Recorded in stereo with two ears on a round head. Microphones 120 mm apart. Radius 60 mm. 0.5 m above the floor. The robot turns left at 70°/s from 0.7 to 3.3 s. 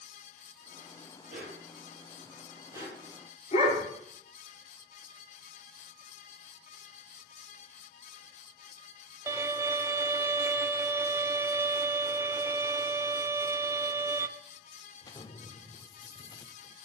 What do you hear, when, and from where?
1.3 s a dog barking: 55° right (ahead or behind), 4 m; by 3.1 s 5° left (ahead or behind), 4 m
3.5 s a dog barking: 45° left (ahead or behind), 3 m
9.3 s a violin: 20° right (ahead or behind), 0.6 m
15.0 s an explosion: 30° left (ahead or behind), 0.7 m